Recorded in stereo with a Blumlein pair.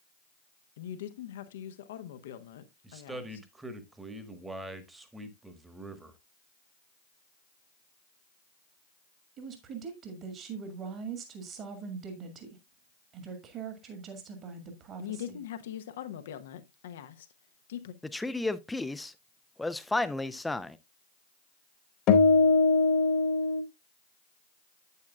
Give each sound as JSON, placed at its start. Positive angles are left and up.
{"t": 0.8, "sound": "a woman speaking", "azimuth_deg": 60, "distance_m": 1.1}
{"t": 2.8, "sound": "a man speaking", "azimuth_deg": -10, "distance_m": 1.4}
{"t": 9.4, "sound": "a woman speaking", "azimuth_deg": -35, "distance_m": 1.8}
{"t": 15.0, "sound": "a woman speaking", "azimuth_deg": 60, "distance_m": 0.9}
{"t": 18.0, "sound": "a man speaking", "azimuth_deg": 5, "distance_m": 0.6}
{"t": 22.1, "sound": "a guitar", "azimuth_deg": 35, "distance_m": 1.5}